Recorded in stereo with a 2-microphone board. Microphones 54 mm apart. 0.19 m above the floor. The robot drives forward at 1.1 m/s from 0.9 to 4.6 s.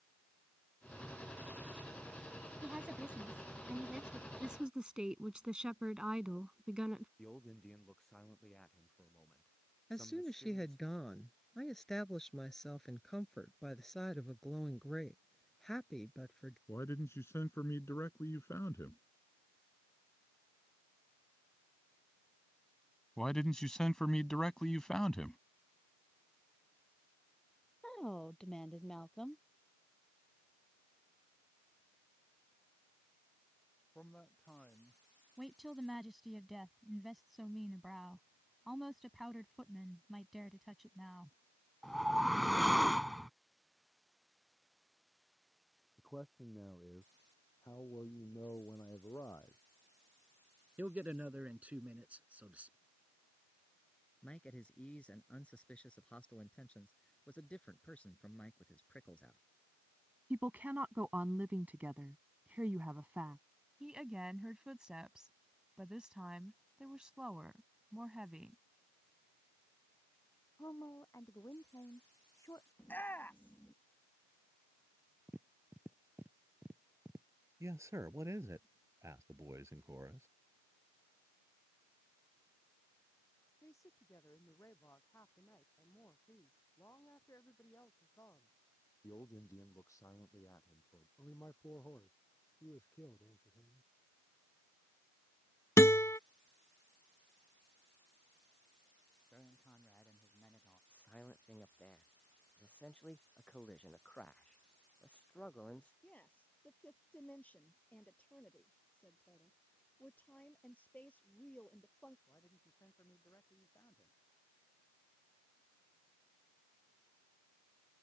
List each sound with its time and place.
2.6 s a woman speaking: 25° right (ahead or behind); by 4.3 s 15° right (ahead or behind)
4.4 s a woman speaking: 20° right (ahead or behind); by 7.1 s 15° right (ahead or behind)
7.2 s a man speaking: 10° left (ahead or behind)
9.9 s a woman speaking: 10° left (ahead or behind)
16.7 s a man speaking: 55° left (ahead or behind)
23.2 s a man speaking: 15° left (ahead or behind)
27.8 s a woman speaking: 15° left (ahead or behind)
34.0 s a man speaking: 25° left (ahead or behind)
35.4 s a woman speaking: centre (ahead or behind)
41.8 s a whoosh: centre (ahead or behind)
46.0 s a man speaking: 70° left (ahead or behind)
50.8 s a man speaking: 25° right (ahead or behind)
54.2 s a man speaking: 25° left (ahead or behind)
60.3 s a woman speaking: 35° right (ahead or behind)
63.8 s a woman speaking: 15° right (ahead or behind)
70.6 s a woman speaking: 70° left (ahead or behind)
72.8 s a shout: 35° left (ahead or behind)
75.3 s tapping: 45° right (ahead or behind)
77.6 s a man speaking: 65° right (ahead or behind)
83.6 s a woman speaking: 70° left (ahead or behind)
89.0 s a man speaking: 80° left
91.2 s a man speaking: 50° left (ahead or behind)
95.8 s a guitar: 65° left (ahead or behind)
99.3 s a man speaking: 30° left (ahead or behind)
100.9 s a man speaking: 20° left (ahead or behind)
106.0 s a woman speaking: 30° left (ahead or behind)
112.3 s a man speaking: 70° left (ahead or behind)